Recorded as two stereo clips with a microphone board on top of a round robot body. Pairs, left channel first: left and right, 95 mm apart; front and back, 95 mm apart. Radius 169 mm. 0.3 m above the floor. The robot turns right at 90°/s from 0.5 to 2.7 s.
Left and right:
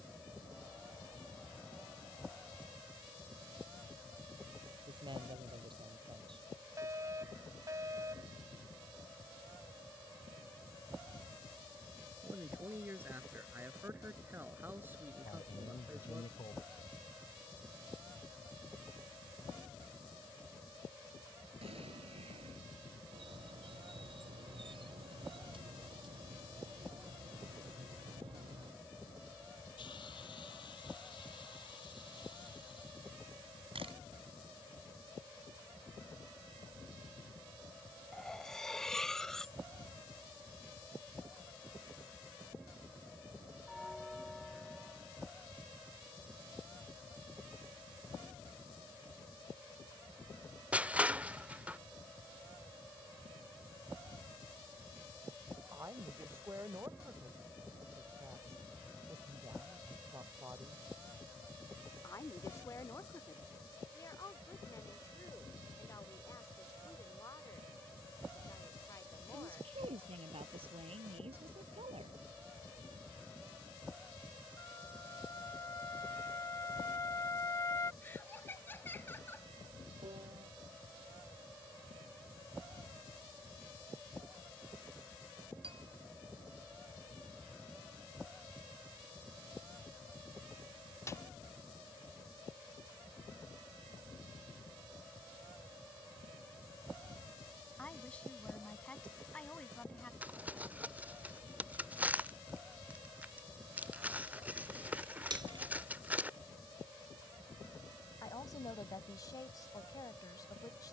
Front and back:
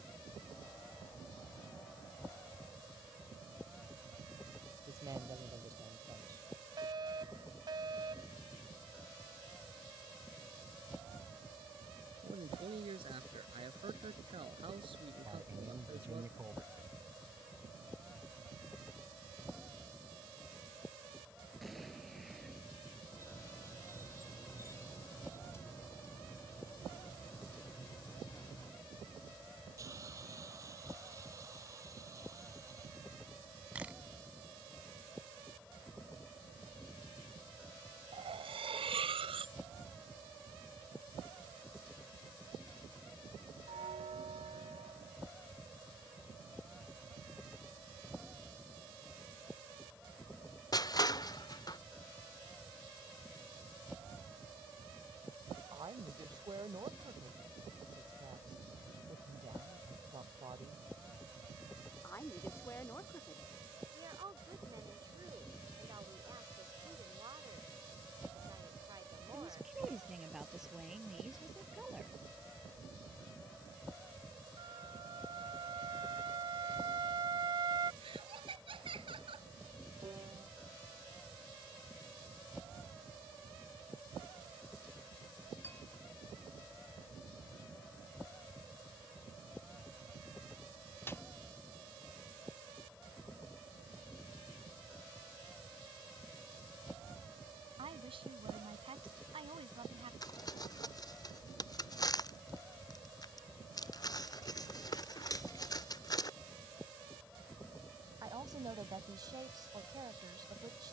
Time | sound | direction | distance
4.9 | a man speaking | 125° right | ?
6.8 | a fire alarm | 145° right | ?
12.2 | a man speaking | 160° right | ?
15.2 | a man speaking | 120° left | ?
21.6 | an explosion | 90° right | ?
23.1 | a squeak | 60° right | ?
29.8 | a hiss | 125° left | ?
33.8 | a camera shutter | 105° right | ?
38.1 | cutlery clinking | 175° left | ?
43.7 | a bell | straight behind | ?
50.7 | crushing | 20° right | ?
55.7 | a woman speaking | 150° right | ?
62.0 | a woman speaking | 50° left | ?
63.9 | a woman speaking | 140° left | ?
69.3 | a woman speaking | 95° right | ?
74.6 | a flute | 145° left | ?
78.0 | laughter | 160° left | ?
80.0 | a piano | 125° right | ?
85.6 | a bell | 70° right | ?
91.1 | a snare drum | 50° left | ?
97.8 | a woman speaking | 165° left | ?
100.2 | crumpling | 20° right | ?
105.3 | frying | 50° right | ?
108.2 | a woman speaking | 140° left | ?